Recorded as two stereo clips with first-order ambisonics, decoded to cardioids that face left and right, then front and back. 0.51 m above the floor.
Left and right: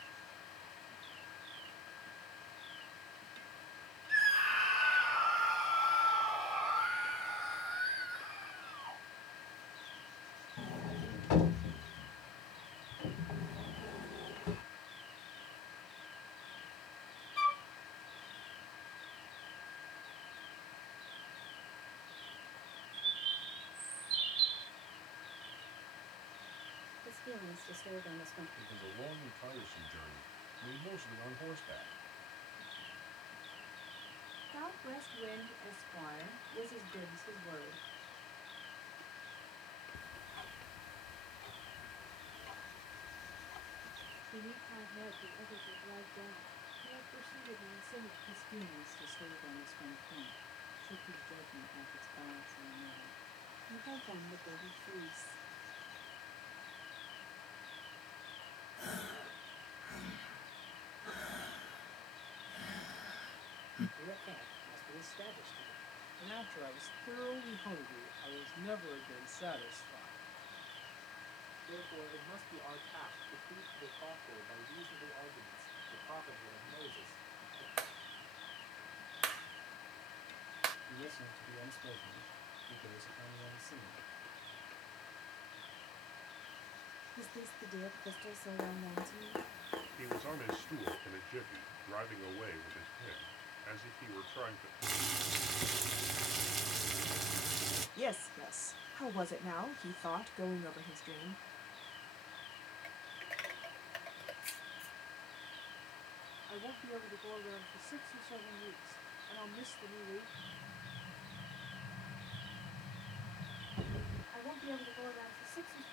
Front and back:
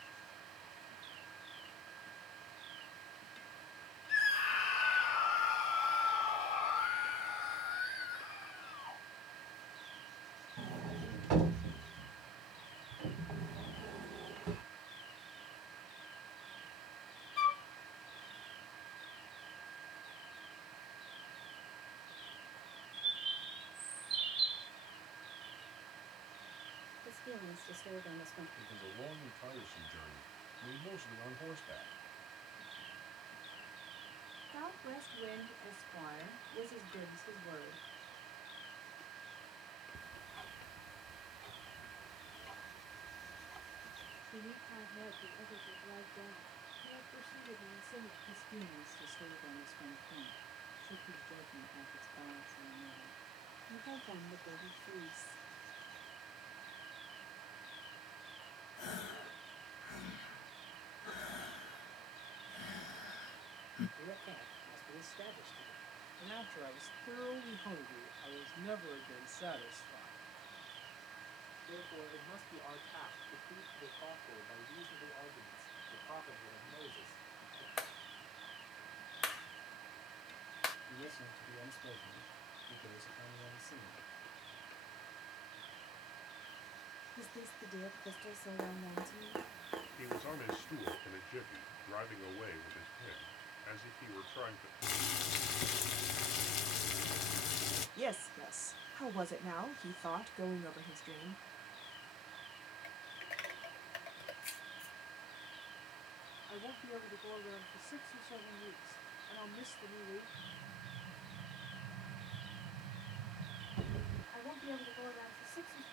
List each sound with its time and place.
4.1 s a scream: 10° left, 1.1 m
10.6 s a sliding door: 125° left, 0.8 m
17.4 s a flute: 50° left, 0.9 m
22.9 s a bird: 120° right, 1.7 m
27.1 s a woman speaking: 155° right, 1.7 m
28.6 s a man speaking: 135° right, 1.9 m
34.5 s a woman speaking: 160° right, 1.5 m
40.0 s ticking: 105° left, 0.8 m
44.3 s a woman speaking: 125° right, 1.1 m
48.3 s a woman speaking: 130° left, 0.8 m
53.7 s a woman speaking: 155° right, 1.0 m
58.8 s a gasp: 25° left, 1.9 m
64.0 s a man speaking: 155° right, 1.6 m
66.2 s a man speaking: 135° left, 0.7 m
71.7 s a man speaking: 145° right, 1.0 m
77.8 s a clap: 60° right, 0.7 m
80.9 s a man speaking: 65° left, 2.5 m
87.2 s a woman speaking: 65° left, 1.2 m
88.6 s dripping: 125° left, 0.7 m
90.0 s a man speaking: 25° right, 0.8 m
94.8 s boiling: 20° right, 0.8 m
98.0 s a woman speaking: 130° left, 0.7 m
102.8 s typing on a keyboard: 25° left, 1.1 m
104.4 s keys jangling: 35° left, 2.5 m
106.5 s a woman speaking: 20° left, 0.8 m
110.3 s an explosion: 165° right, 1.8 m
114.3 s a woman speaking: 35° left, 2.5 m